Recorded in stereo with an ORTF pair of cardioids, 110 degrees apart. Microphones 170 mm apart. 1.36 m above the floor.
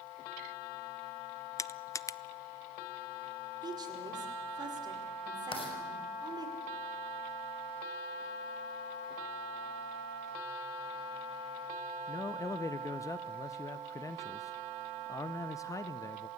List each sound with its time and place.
1.6 s crushing: 20° left, 0.5 m
3.6 s a woman speaking: 25° right, 5 m
5.5 s writing: 30° left, 5.5 m
12.1 s a man speaking: 20° left, 0.7 m